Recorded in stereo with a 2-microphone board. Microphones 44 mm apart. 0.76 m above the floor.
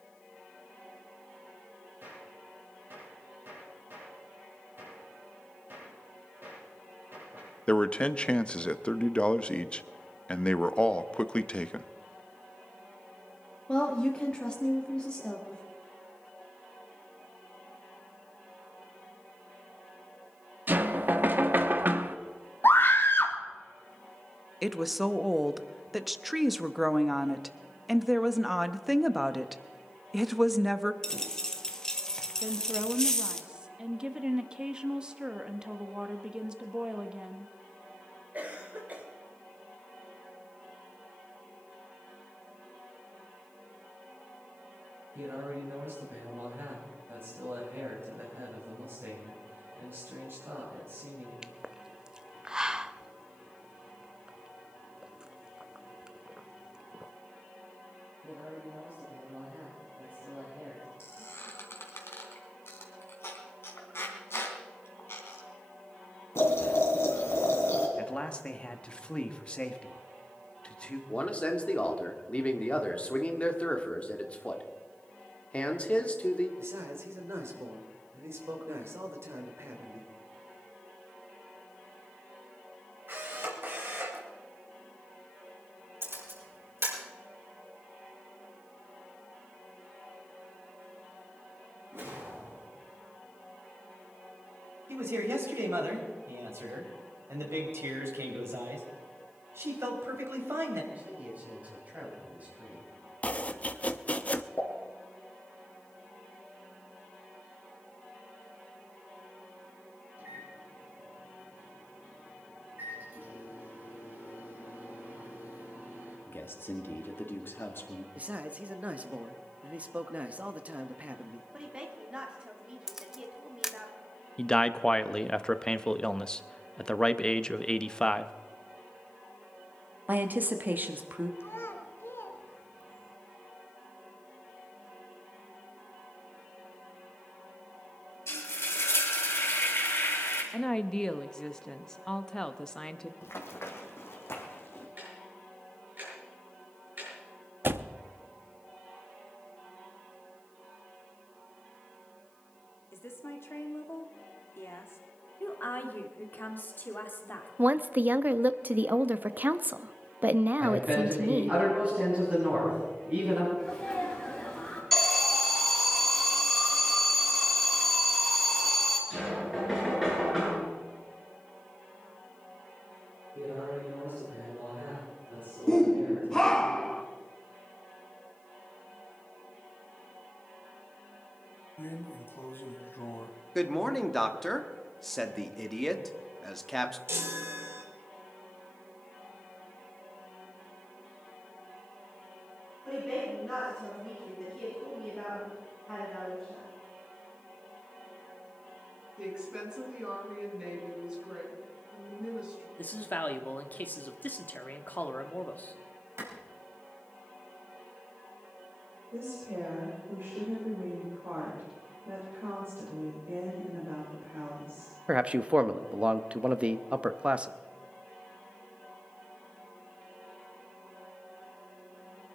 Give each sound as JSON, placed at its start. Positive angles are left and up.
{"t": 2.0, "sound": "a gunshot", "side_deg": -50, "distance_m": 7.5}
{"t": 7.7, "sound": "a man speaking", "side_deg": 25, "distance_m": 0.5}
{"t": 13.7, "sound": "a woman speaking", "side_deg": 20, "distance_m": 1.5}
{"t": 20.7, "sound": "knocking", "side_deg": -45, "distance_m": 0.8}
{"t": 22.6, "sound": "a scream", "side_deg": 55, "distance_m": 1.8}
{"t": 24.6, "sound": "a woman speaking", "side_deg": -5, "distance_m": 0.7}
{"t": 31.0, "sound": "a dropped coin", "side_deg": 15, "distance_m": 1.0}
{"t": 32.4, "sound": "a woman speaking", "side_deg": -20, "distance_m": 1.0}
{"t": 38.3, "sound": "a cough", "side_deg": -40, "distance_m": 2.5}
{"t": 45.1, "sound": "a man speaking", "side_deg": -65, "distance_m": 4.0}
{"t": 51.4, "sound": "a pop", "side_deg": -15, "distance_m": 0.6}
{"t": 58.2, "sound": "a man speaking", "side_deg": -35, "distance_m": 5.5}
{"t": 61.0, "sound": "a squeak", "side_deg": 70, "distance_m": 2.5}
{"t": 66.3, "sound": "boiling", "side_deg": 70, "distance_m": 3.0}
{"t": 68.0, "sound": "a man speaking", "side_deg": 25, "distance_m": 1.3}
{"t": 71.1, "sound": "a man speaking", "side_deg": 25, "distance_m": 1.7}
{"t": 76.6, "sound": "a man speaking", "side_deg": -75, "distance_m": 2.5}
{"t": 83.1, "sound": "a camera shutter", "side_deg": -55, "distance_m": 3.5}
{"t": 86.0, "sound": "a camera shutter", "side_deg": -65, "distance_m": 7.5}
{"t": 91.9, "sound": "a whoosh", "side_deg": -60, "distance_m": 8.0}
{"t": 94.9, "sound": "a man speaking", "side_deg": -75, "distance_m": 3.5}
{"t": 100.9, "sound": "a man speaking", "side_deg": -35, "distance_m": 4.5}
{"t": 103.2, "sound": "chopping", "side_deg": 35, "distance_m": 0.7}
{"t": 104.6, "sound": "a pop", "side_deg": 60, "distance_m": 3.0}
{"t": 110.2, "sound": "a microwave", "side_deg": -50, "distance_m": 6.0}
{"t": 116.3, "sound": "a man speaking", "side_deg": 55, "distance_m": 1.7}
{"t": 118.2, "sound": "a man speaking", "side_deg": -35, "distance_m": 1.0}
{"t": 121.5, "sound": "a woman speaking", "side_deg": -25, "distance_m": 2.5}
{"t": 122.9, "sound": "a camera shutter", "side_deg": -10, "distance_m": 0.7}
{"t": 124.4, "sound": "a man speaking", "side_deg": 20, "distance_m": 0.6}
{"t": 130.1, "sound": "a woman speaking", "side_deg": -45, "distance_m": 1.0}
{"t": 131.4, "sound": "a child speaking", "side_deg": 65, "distance_m": 2.0}
{"t": 138.3, "sound": "frying", "side_deg": 75, "distance_m": 3.5}
{"t": 140.5, "sound": "a woman speaking", "side_deg": 15, "distance_m": 0.6}
{"t": 143.2, "sound": "running footsteps", "side_deg": 70, "distance_m": 2.0}
{"t": 145.0, "sound": "ticking", "side_deg": -45, "distance_m": 7.5}
{"t": 147.6, "sound": "a door slam", "side_deg": -55, "distance_m": 0.6}
{"t": 152.9, "sound": "a woman speaking", "side_deg": 65, "distance_m": 1.9}
{"t": 155.4, "sound": "a woman speaking", "side_deg": 50, "distance_m": 2.0}
{"t": 157.6, "sound": "a woman speaking", "side_deg": -45, "distance_m": 0.6}
{"t": 160.6, "sound": "a man speaking", "side_deg": -30, "distance_m": 7.0}
{"t": 163.6, "sound": "a sneeze", "side_deg": 15, "distance_m": 2.0}
{"t": 164.9, "sound": "an alarm", "side_deg": 5, "distance_m": 2.5}
{"t": 169.1, "sound": "knocking", "side_deg": -5, "distance_m": 8.5}
{"t": 173.3, "sound": "a man speaking", "side_deg": -50, "distance_m": 9.5}
{"t": 175.7, "sound": "a shout", "side_deg": 10, "distance_m": 0.6}
{"t": 181.8, "sound": "a drawer", "side_deg": 55, "distance_m": 1.2}
{"t": 183.6, "sound": "a man speaking", "side_deg": 5, "distance_m": 1.3}
{"t": 187.1, "sound": "a chime", "side_deg": -70, "distance_m": 2.0}
{"t": 192.8, "sound": "a woman speaking", "side_deg": 5, "distance_m": 8.0}
{"t": 199.2, "sound": "a woman speaking", "side_deg": -20, "distance_m": 6.5}
{"t": 202.8, "sound": "a man speaking", "side_deg": 40, "distance_m": 1.2}
{"t": 206.2, "sound": "a clap", "side_deg": -80, "distance_m": 4.5}
{"t": 209.1, "sound": "a woman speaking", "side_deg": -65, "distance_m": 4.0}
{"t": 215.1, "sound": "a man speaking", "side_deg": -25, "distance_m": 0.6}